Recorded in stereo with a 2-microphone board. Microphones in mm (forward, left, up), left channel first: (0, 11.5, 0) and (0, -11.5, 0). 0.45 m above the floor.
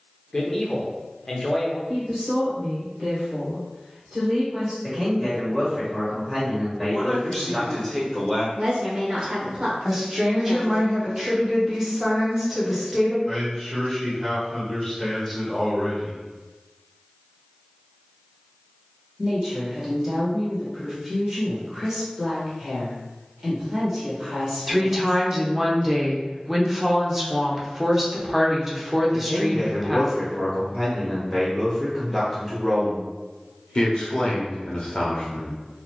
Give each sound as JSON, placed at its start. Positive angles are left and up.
{"t": 0.3, "sound": "a man speaking", "side_deg": 20, "distance_m": 0.8}
{"t": 1.9, "sound": "a woman speaking", "side_deg": -15, "distance_m": 1.2}
{"t": 4.8, "sound": "a man speaking", "side_deg": -15, "distance_m": 1.9}
{"t": 6.8, "sound": "a man speaking", "side_deg": 15, "distance_m": 1.1}
{"t": 8.6, "sound": "a woman speaking", "side_deg": -35, "distance_m": 1.0}
{"t": 9.8, "sound": "a woman speaking", "side_deg": -20, "distance_m": 1.0}
{"t": 13.3, "sound": "a man speaking", "side_deg": 0, "distance_m": 1.3}
{"t": 19.2, "sound": "a woman speaking", "side_deg": -15, "distance_m": 1.6}
{"t": 24.7, "sound": "a woman speaking", "side_deg": -10, "distance_m": 0.7}
{"t": 29.1, "sound": "a man speaking", "side_deg": 5, "distance_m": 0.9}
{"t": 33.8, "sound": "a man speaking", "side_deg": 35, "distance_m": 1.1}